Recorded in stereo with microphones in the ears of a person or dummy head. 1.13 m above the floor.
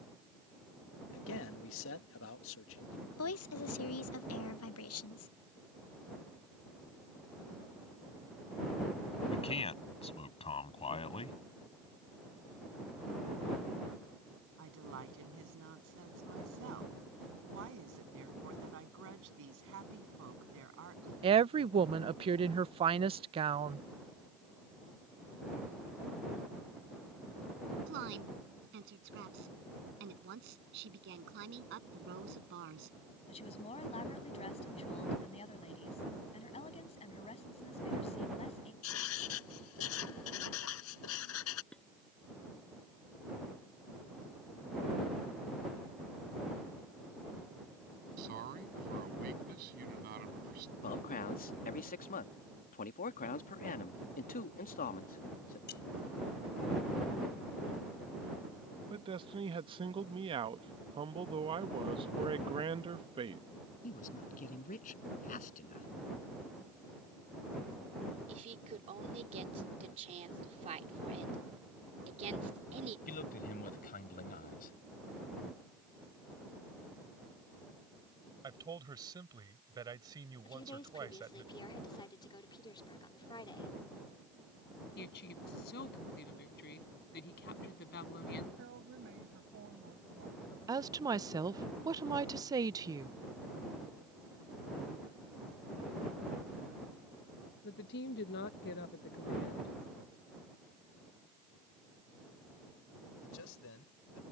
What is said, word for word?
Again we set about searching. Voice is a series of air vibrations. We can't, spoke Tom quietly. I delight in his nonsense myself. Why is it therefore that I grudge these happy folk their art? Every woman appeared in her finest gown. Climb, answered Scraps, and at once she began climbing up the rows of bars. But she was more elaborately dressed and jeweled than the other ladies, and her elegance and her restlessness made her seem less anxious. Sorry, for a weakness you do not understand. Twelve crowns every six months, twenty-four crowns per annum, in two installments. But destiny had singled me out, humble though I was, for a grander fate. He was not getting rich fast enough. If he could only get the chance to fight for it, against any... He looked at him with kindling eyes. I've told her simply that I'd seen you once or twice at... Pierre had decided to go to Petersburg on Friday. He achieved so complete a victory that he captured the Babylonian... As to myself, what am I to say to you? But the team did not get up at the command. Just then,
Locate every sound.
1.1 s a man speaking: 70° left (ahead or behind)
3.2 s a woman speaking: 70° left (ahead or behind)
9.3 s a man speaking: 30° left (ahead or behind)
14.6 s a woman speaking: 75° right (ahead or behind)
21.2 s a woman speaking: 30° right (ahead or behind)
27.9 s a woman speaking: 60° right (ahead or behind)
33.3 s a woman speaking: 35° left (ahead or behind)
38.8 s writing: 80° left
41.7 s dishes clattering: 5° left (ahead or behind)
48.2 s a man speaking: 50° right (ahead or behind)
50.8 s a man speaking: 40° left (ahead or behind)
55.7 s keys jangling: 50° left (ahead or behind)
58.9 s a man speaking: 30° right (ahead or behind)
63.8 s a woman speaking: 45° left (ahead or behind)
68.3 s a woman speaking: 35° right (ahead or behind)
73.1 s a man speaking: 45° left (ahead or behind)
78.4 s a man speaking: 25° right (ahead or behind)
80.5 s a woman speaking: 25° left (ahead or behind)
85.0 s a woman speaking: 55° left (ahead or behind)
88.6 s a woman speaking: 65° right (ahead or behind)
90.7 s a woman speaking: 20° right (ahead or behind)
97.6 s a woman speaking: 55° left (ahead or behind)
103.2 s a man speaking: 75° left (ahead or behind)